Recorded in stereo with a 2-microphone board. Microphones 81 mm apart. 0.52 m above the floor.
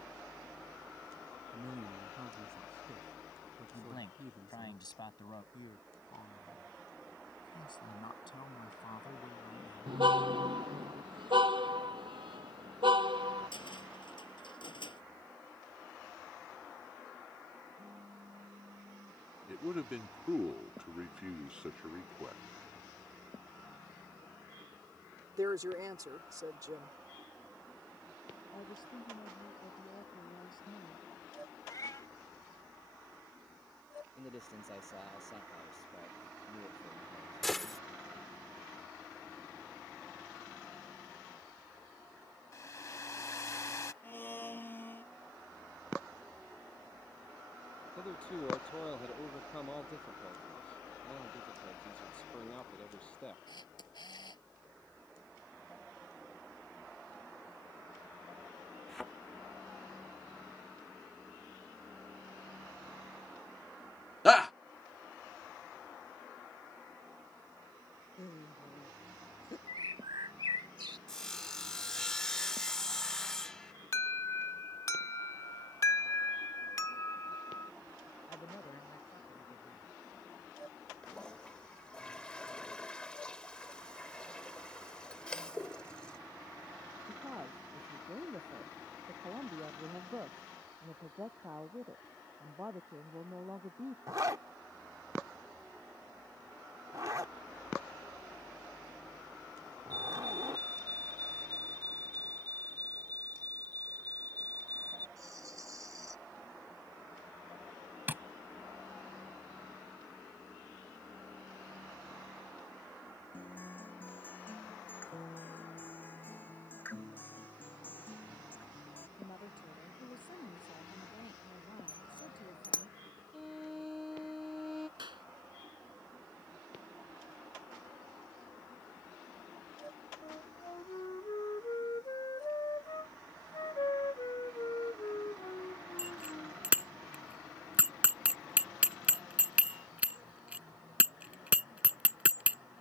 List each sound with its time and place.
1.5 s a man speaking: 30° right (ahead or behind)
3.7 s a man speaking: 60° left (ahead or behind)
5.5 s a man speaking: 75° left (ahead or behind)
9.9 s a car horn: 85° right
13.5 s a cupboard door: 85° left
17.8 s a phone buzzing: 50° right (ahead or behind)
19.5 s a man speaking: 15° right (ahead or behind)
25.4 s a woman speaking: 50° right (ahead or behind)
28.5 s a woman speaking: 60° left (ahead or behind)
31.6 s a cat meowing: 45° left (ahead or behind)
34.1 s a man speaking: 5° left (ahead or behind)
37.4 s a gunshot: centre (ahead or behind)
42.5 s a hair dryer: 45° left (ahead or behind)
44.0 s a blender: 25° left (ahead or behind)
48.0 s a man speaking: 15° left (ahead or behind)
53.5 s a camera shutter: 65° left (ahead or behind)
58.9 s a thud: centre (ahead or behind)
64.2 s a shout: centre (ahead or behind)
68.2 s laughter: 45° left (ahead or behind)
69.7 s a bird: 75° right (ahead or behind)
71.1 s sawing: 5° left (ahead or behind)
73.9 s an alarm: 40° left (ahead or behind)
78.3 s a man speaking: 40° left (ahead or behind)
81.0 s a toilet flushing: 10° left (ahead or behind)
87.1 s a woman speaking: 25° right (ahead or behind)
94.1 s a zipper: 45° right (ahead or behind)
99.9 s a fire alarm: 50° right (ahead or behind)
105.2 s a rattle: 45° right (ahead or behind)
108.1 s tapping: 25° right (ahead or behind)
113.3 s a guitar: 25° left (ahead or behind)
119.2 s a woman speaking: 75° left (ahead or behind)
121.9 s a bicycle bell: 85° left
123.3 s a violin: 5° right (ahead or behind)
125.0 s a clap: 80° right
130.2 s a flute: 65° left (ahead or behind)
136.0 s a bicycle bell: 15° right (ahead or behind)